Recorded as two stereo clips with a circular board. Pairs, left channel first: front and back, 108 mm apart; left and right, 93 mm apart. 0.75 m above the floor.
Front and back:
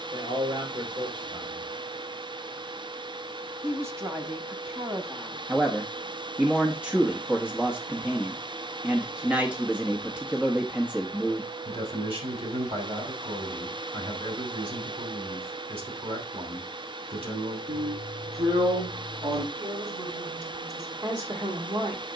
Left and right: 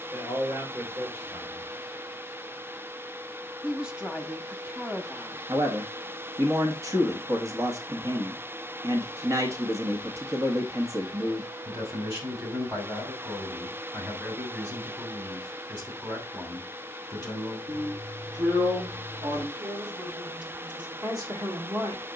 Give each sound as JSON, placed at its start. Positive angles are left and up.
{"t": 0.1, "sound": "a man speaking", "azimuth_deg": -135, "distance_m": 3.0}
{"t": 3.6, "sound": "a woman speaking", "azimuth_deg": -155, "distance_m": 1.1}
{"t": 5.5, "sound": "a man speaking", "azimuth_deg": -110, "distance_m": 1.2}
{"t": 11.7, "sound": "a man speaking", "azimuth_deg": -150, "distance_m": 2.5}
{"t": 17.7, "sound": "a drill", "azimuth_deg": -125, "distance_m": 3.0}
{"t": 19.6, "sound": "a woman speaking", "azimuth_deg": -125, "distance_m": 3.0}
{"t": 21.0, "sound": "a woman speaking", "azimuth_deg": -130, "distance_m": 1.9}